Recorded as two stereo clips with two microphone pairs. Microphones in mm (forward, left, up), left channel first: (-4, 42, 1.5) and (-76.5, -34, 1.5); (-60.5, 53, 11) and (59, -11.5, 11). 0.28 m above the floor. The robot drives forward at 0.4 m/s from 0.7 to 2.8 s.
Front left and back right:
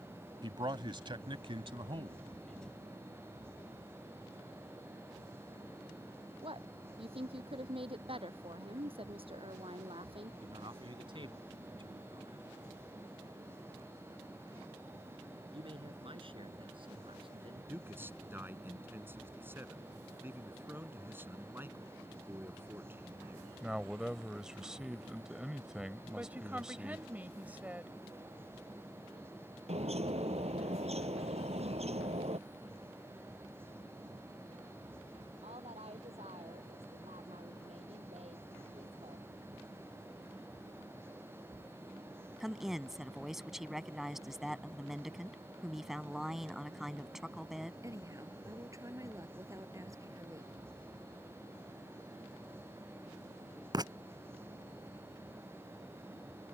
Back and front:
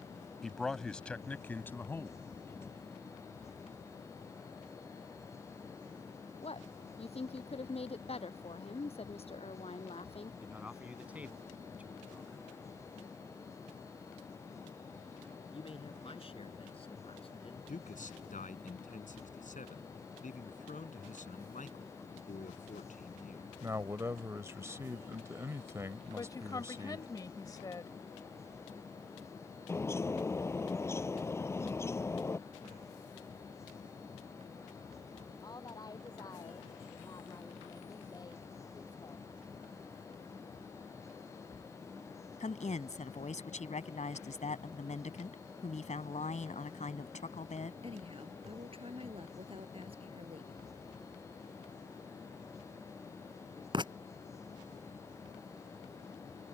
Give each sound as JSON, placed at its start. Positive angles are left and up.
{"t": 0.4, "sound": "a man speaking", "azimuth_deg": -125}
{"t": 6.4, "sound": "a woman speaking", "azimuth_deg": -165}
{"t": 10.4, "sound": "a man speaking", "azimuth_deg": -105}
{"t": 15.5, "sound": "a man speaking", "azimuth_deg": -165}
{"t": 17.7, "sound": "a man speaking", "azimuth_deg": 160}
{"t": 23.6, "sound": "a man speaking", "azimuth_deg": -65}
{"t": 26.2, "sound": "a woman speaking", "azimuth_deg": 170}
{"t": 29.7, "sound": "a bird", "azimuth_deg": -140}
{"t": 35.4, "sound": "a woman speaking", "azimuth_deg": -145}
{"t": 42.4, "sound": "a woman speaking", "azimuth_deg": 140}
{"t": 47.8, "sound": "a woman speaking", "azimuth_deg": -75}
{"t": 53.7, "sound": "writing", "azimuth_deg": -85}